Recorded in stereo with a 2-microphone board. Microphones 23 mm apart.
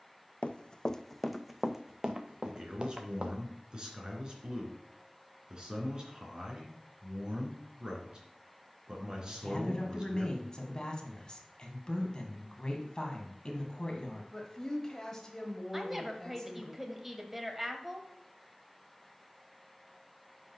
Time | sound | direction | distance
0.4 | running footsteps | 50° left (ahead or behind) | 0.6 m
2.4 | a man speaking | 35° right (ahead or behind) | 2.5 m
9.3 | a woman speaking | 35° left (ahead or behind) | 2.0 m
14.3 | a woman speaking | 20° left (ahead or behind) | 1.2 m
15.7 | a woman speaking | 10° right (ahead or behind) | 1.1 m